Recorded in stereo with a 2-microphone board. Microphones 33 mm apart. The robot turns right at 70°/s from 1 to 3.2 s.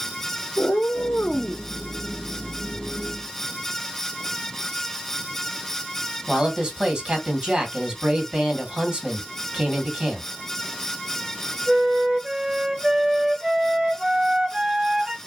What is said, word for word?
While at this place, Captain Jack and his brave band of huntsmen came into camp.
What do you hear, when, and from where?
0.6 s a cat meowing: 110° left, 1.1 m; by 1.7 s 155° left, 1.1 m
6.3 s a man speaking: 25° right (ahead or behind), 1.7 m
11.7 s a flute: 20° right (ahead or behind), 0.9 m